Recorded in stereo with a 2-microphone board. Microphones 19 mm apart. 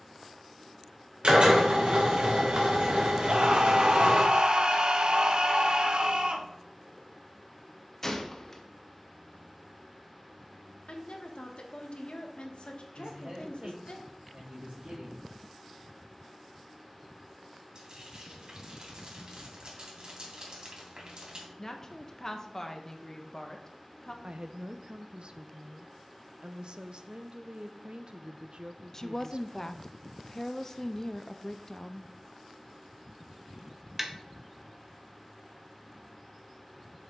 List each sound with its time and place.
1.2 s a drill: 70° right (ahead or behind), 3 m
3.2 s a scream: 55° right (ahead or behind), 1.2 m
8.0 s a gunshot: 25° left (ahead or behind), 1.1 m
10.9 s a woman speaking: 75° left (ahead or behind), 1.4 m
13.0 s a man speaking: 85° right, 3 m
17.8 s frying: 55° right (ahead or behind), 3 m
21.6 s a woman speaking: 25° left (ahead or behind), 1.1 m
24.2 s a woman speaking: 60° right (ahead or behind), 0.7 m
28.9 s a woman speaking: 25° left (ahead or behind), 0.5 m
34.0 s tapping: 15° right (ahead or behind), 0.8 m